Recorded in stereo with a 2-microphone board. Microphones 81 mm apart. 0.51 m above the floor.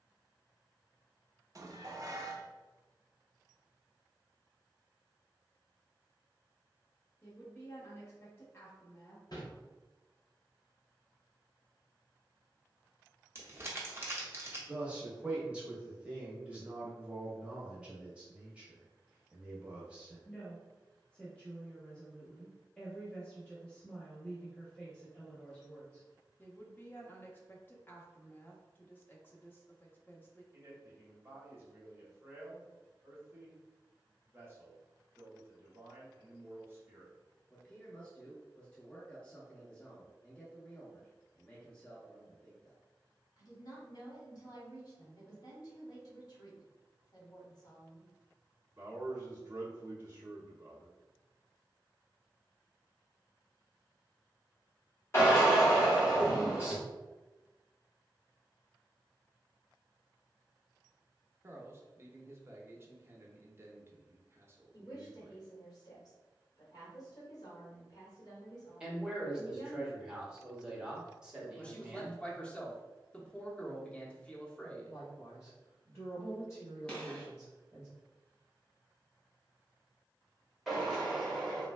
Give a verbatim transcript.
There would be an unexpected aftermath. Thus, acquaintance with the thing does not involve knowledge of its nature in the above sense. "No," said Julia resolutely, every vestige of a smile leaving her face at Eleanor's words. There would be an unexpected aftermath to this exodus of expensive. In it, the human body is merely a frail, earthly vessel filled with a divine and immortal spirit. What Peter must do was to work up something of his own and get the real money and make himself one of the big guns. I did not know it until I reached them. It was then too late to retreat," said Wharton solemnly. "Bowers is dreadfully disturbed about it." Charles, leaving his baggage in Cannon intending to leave Castle. He wished to hasten their steps, but Athos took his arm and passed it under his arm. "And where is this treasure house, O Zadok?" said the young man. She was left by herself. The poor girl began to feel afraid. Likewise, durable material nations and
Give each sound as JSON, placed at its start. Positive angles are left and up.
{"t": 1.6, "sound": "dishes clattering", "side_deg": -45, "distance_m": 0.6}
{"t": 7.2, "sound": "a woman speaking", "side_deg": 30, "distance_m": 0.9}
{"t": 9.3, "sound": "a whoosh", "side_deg": 55, "distance_m": 1.5}
{"t": 13.3, "sound": "crumpling", "side_deg": -30, "distance_m": 0.9}
{"t": 14.7, "sound": "a man speaking", "side_deg": -15, "distance_m": 1.0}
{"t": 20.2, "sound": "a woman speaking", "side_deg": 10, "distance_m": 1.1}
{"t": 26.4, "sound": "a woman speaking", "side_deg": 25, "distance_m": 0.7}
{"t": 30.5, "sound": "a man speaking", "side_deg": -30, "distance_m": 1.2}
{"t": 37.5, "sound": "a man speaking", "side_deg": 15, "distance_m": 1.0}
{"t": 43.4, "sound": "a woman speaking", "side_deg": 50, "distance_m": 1.4}
{"t": 48.8, "sound": "a man speaking", "side_deg": -25, "distance_m": 0.9}
{"t": 55.1, "sound": "a drill", "side_deg": 30, "distance_m": 1.7}
{"t": 61.4, "sound": "a man speaking", "side_deg": -30, "distance_m": 0.7}
{"t": 64.7, "sound": "a woman speaking", "side_deg": 45, "distance_m": 1.5}
{"t": 68.8, "sound": "a man speaking", "side_deg": -10, "distance_m": 1.1}
{"t": 71.6, "sound": "a man speaking", "side_deg": 10, "distance_m": 0.8}
{"t": 74.9, "sound": "a woman speaking", "side_deg": 35, "distance_m": 1.8}
{"t": 76.9, "sound": "a gunshot", "side_deg": 15, "distance_m": 0.9}
{"t": 80.7, "sound": "a drill", "side_deg": 0, "distance_m": 1.1}